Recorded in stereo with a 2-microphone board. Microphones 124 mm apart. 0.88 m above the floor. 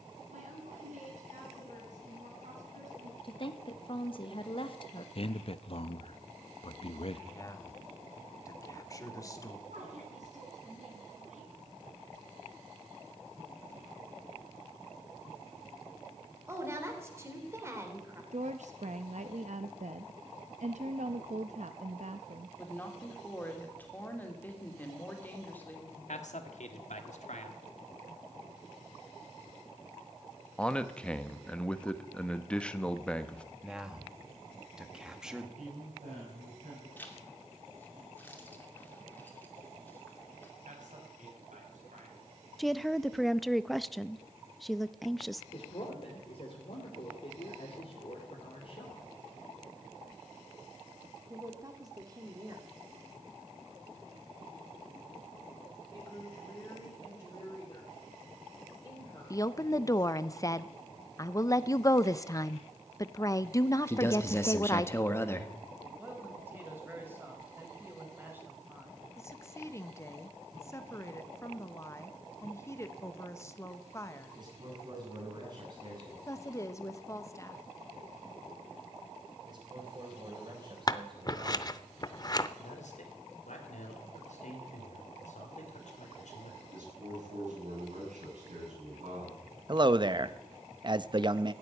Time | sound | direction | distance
0.3 | a woman speaking | 75° right (ahead or behind) | 7 m
3.2 | a woman speaking | 45° left (ahead or behind) | 1.2 m
5.2 | a man speaking | 50° left (ahead or behind) | 0.7 m
7.3 | a man speaking | 25° left (ahead or behind) | 2.0 m
9.7 | a woman speaking | 75° right (ahead or behind) | 6.5 m
16.5 | a woman speaking | 20° right (ahead or behind) | 2.5 m
18.3 | a woman speaking | 70° right (ahead or behind) | 0.7 m
22.6 | a woman speaking | 15° left (ahead or behind) | 3 m
26.1 | a man speaking | 70° left (ahead or behind) | 1.9 m
30.6 | a man speaking | 10° left (ahead or behind) | 1.0 m
33.6 | a man speaking | 5° right (ahead or behind) | 1.7 m
35.5 | a man speaking | 80° right | 6.5 m
37.0 | a zipper | 15° left (ahead or behind) | 2.5 m
40.6 | a man speaking | 80° right | 6 m
42.6 | a woman speaking | centre (ahead or behind) | 0.5 m
45.5 | a man speaking | 45° left (ahead or behind) | 3 m
51.3 | a woman speaking | 30° right (ahead or behind) | 1.9 m
55.9 | a woman speaking | 20° left (ahead or behind) | 4 m
59.3 | a woman speaking | 25° left (ahead or behind) | 0.5 m
63.9 | a man speaking | 20° left (ahead or behind) | 1.3 m
66.0 | a man speaking | 15° right (ahead or behind) | 4.5 m
69.2 | a woman speaking | 20° left (ahead or behind) | 1.1 m
74.3 | a man speaking | 35° right (ahead or behind) | 9.5 m
76.3 | a woman speaking | 25° left (ahead or behind) | 1.1 m
79.5 | a man speaking | 35° right (ahead or behind) | 4 m
80.9 | scissors | 30° left (ahead or behind) | 0.6 m
82.6 | a man speaking | 75° left (ahead or behind) | 4 m
86.7 | a man speaking | 80° right | 7.5 m
89.7 | a man speaking | 40° right (ahead or behind) | 0.6 m